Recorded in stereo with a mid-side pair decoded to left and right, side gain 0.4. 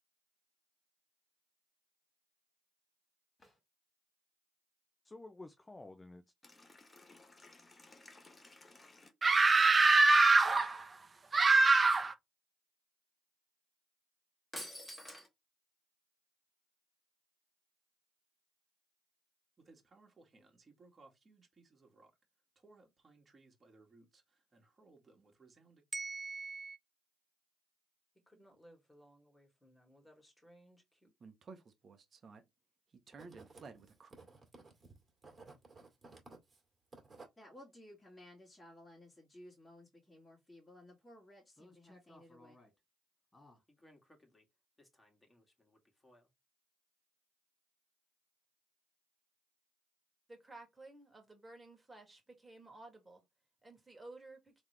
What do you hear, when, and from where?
3.4 s a drawer: 30° left, 2 m
5.0 s a man speaking: 25° left, 0.5 m
6.4 s a running tap: 25° left, 0.9 m
9.2 s a scream: 30° right, 0.8 m
14.5 s breaking glass: 15° left, 1.8 m
19.6 s a man speaking: 35° right, 1.8 m
25.9 s a bell: 10° right, 0.7 m
28.1 s a woman speaking: 15° left, 2 m
31.2 s a man speaking: 45° right, 0.9 m
33.1 s writing: 30° right, 2 m
37.4 s a woman speaking: 15° left, 1.9 m
41.6 s a man speaking: 20° left, 2.5 m
43.7 s a man speaking: 20° left, 2.0 m
50.3 s a woman speaking: 15° right, 2 m